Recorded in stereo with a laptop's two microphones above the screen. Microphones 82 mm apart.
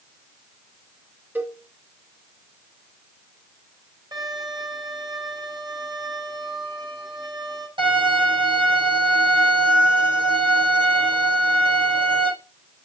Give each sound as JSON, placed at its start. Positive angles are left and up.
{"t": 1.4, "sound": "a cowbell", "side_deg": -25, "distance_m": 1.5}
{"t": 4.1, "sound": "a violin", "side_deg": -55, "distance_m": 5.0}
{"t": 7.8, "sound": "a violin", "side_deg": -80, "distance_m": 7.5}